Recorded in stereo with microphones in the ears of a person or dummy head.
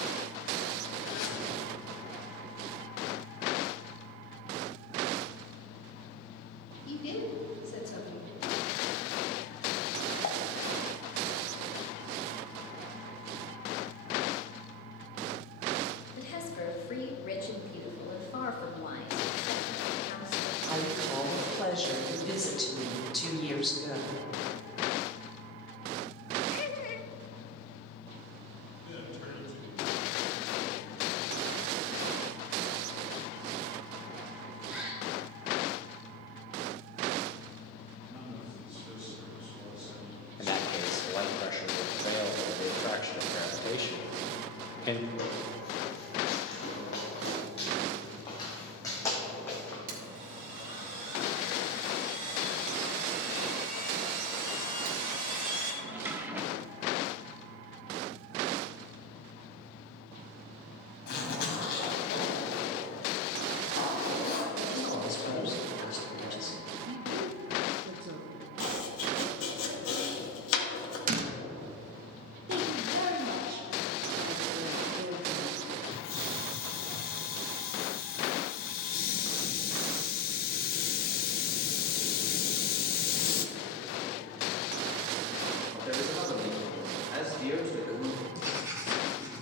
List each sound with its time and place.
1.0 s a whoosh: 70° left (ahead or behind), 2.5 m
6.9 s a woman speaking: 80° left, 2.5 m
10.2 s dishes clattering: 55° left (ahead or behind), 0.8 m
16.2 s a woman speaking: 50° left (ahead or behind), 1.4 m
20.7 s a woman speaking: 5° left (ahead or behind), 2.5 m
26.5 s laughter: 50° left (ahead or behind), 0.7 m
28.9 s a man speaking: 80° left, 3 m
34.7 s a bird: 5° right (ahead or behind), 1.9 m
38.1 s a man speaking: 10° right (ahead or behind), 2 m
40.4 s a man speaking: 20° left (ahead or behind), 0.9 m
45.2 s footsteps: 65° left (ahead or behind), 3 m; by 49.8 s 10° left (ahead or behind), 3.5 m
49.9 s a blender: 45° right (ahead or behind), 3 m
55.8 s a drawer: 15° right (ahead or behind), 0.7 m
61.1 s a zipper: 55° left (ahead or behind), 2.5 m
64.5 s a man speaking: 60° left (ahead or behind), 4 m
66.8 s a woman speaking: 75° right (ahead or behind), 0.9 m
68.6 s chopping: 80° left, 1.8 m
71.1 s a door slam: 50° right (ahead or behind), 0.9 m
72.5 s a woman speaking: 50° right (ahead or behind), 0.8 m
75.9 s a hiss: 55° left (ahead or behind), 0.7 m
85.7 s a man speaking: 20° right (ahead or behind), 1.7 m
88.3 s writing: 15° right (ahead or behind), 1.3 m